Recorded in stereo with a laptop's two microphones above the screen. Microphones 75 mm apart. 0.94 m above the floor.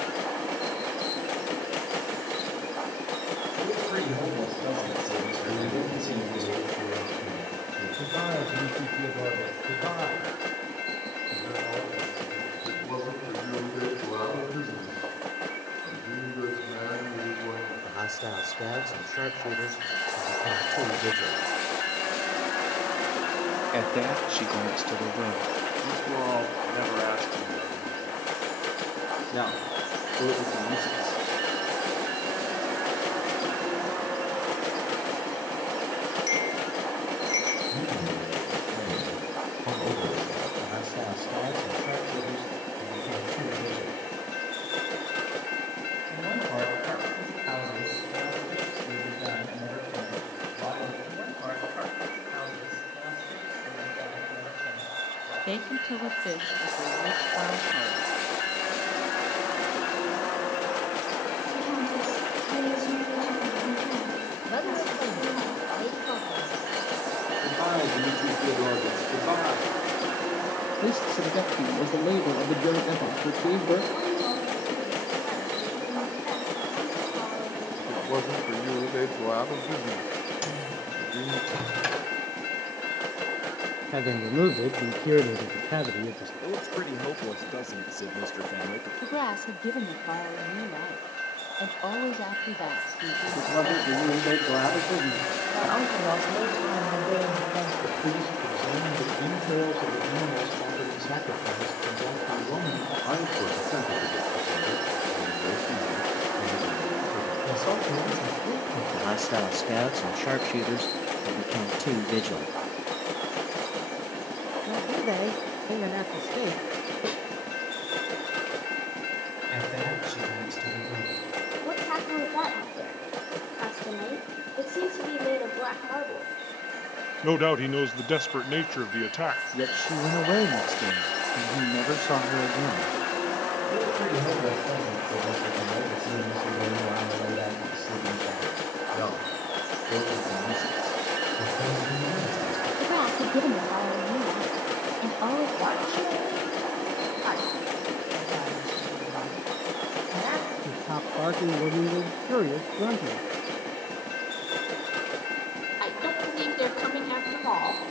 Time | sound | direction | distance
3.6 | a man speaking | 65° right (ahead or behind) | 5.5 m
5.5 | a man speaking | 30° left (ahead or behind) | 10 m
8.0 | a man speaking | 15° right (ahead or behind) | 4 m
12.6 | a man speaking | 65° left (ahead or behind) | 10 m
17.8 | a man speaking | 50° right (ahead or behind) | 2.5 m
23.7 | a man speaking | 15° right (ahead or behind) | 1.2 m
25.8 | a man speaking | 60° right (ahead or behind) | 1.9 m
29.3 | a man speaking | 75° left (ahead or behind) | 2.5 m
36.3 | a bell | 60° right (ahead or behind) | 2.5 m
37.7 | a man speaking | 60° right (ahead or behind) | 4.5 m
40.6 | a man speaking | 85° right | 4 m
46.1 | a man speaking | 25° right (ahead or behind) | 5.5 m
51.0 | a man speaking | 15° right (ahead or behind) | 5 m
55.5 | a woman speaking | 5° right (ahead or behind) | 1.9 m
61.5 | a woman speaking | 10° left (ahead or behind) | 8 m
64.5 | a woman speaking | 70° left (ahead or behind) | 4 m
67.4 | a man speaking | 50° right (ahead or behind) | 3 m
70.8 | a man speaking | 70° left (ahead or behind) | 1.3 m
73.9 | a woman speaking | 15° left (ahead or behind) | 6.5 m
77.8 | a man speaking | 25° left (ahead or behind) | 0.9 m
80.4 | a microwave | 15° right (ahead or behind) | 4 m
83.9 | a man speaking | 65° right (ahead or behind) | 0.6 m
86.4 | a man speaking | 40° left (ahead or behind) | 0.9 m
89.0 | a woman speaking | 75° left (ahead or behind) | 1.3 m
93.3 | a man speaking | 70° left (ahead or behind) | 2 m
95.5 | a woman speaking | 25° right (ahead or behind) | 4.5 m
97.8 | a man speaking | 70° left (ahead or behind) | 3.5 m
103.0 | a man speaking | 45° left (ahead or behind) | 2.5 m
107.5 | a man speaking | 80° left | 4.5 m
108.9 | a man speaking | centre (ahead or behind) | 0.9 m
114.7 | a man speaking | 55° right (ahead or behind) | 1.0 m
117.0 | a snare drum | 20° right (ahead or behind) | 1.2 m
119.5 | a man speaking | 15° right (ahead or behind) | 5.5 m
121.7 | a woman speaking | centre (ahead or behind) | 3 m
127.2 | a man speaking | 5° right (ahead or behind) | 0.6 m
129.5 | a man speaking | 65° left (ahead or behind) | 1.0 m
133.7 | a man speaking | 85° right | 5 m
138.9 | a man speaking | 50° left (ahead or behind) | 4 m
141.4 | a man speaking | 45° left (ahead or behind) | 4 m
142.8 | a woman speaking | 70° right (ahead or behind) | 1.4 m
145.6 | a woman speaking | 70° right (ahead or behind) | 6.5 m
150.7 | a man speaking | 45° right (ahead or behind) | 0.5 m
155.8 | a woman speaking | 75° left (ahead or behind) | 3.5 m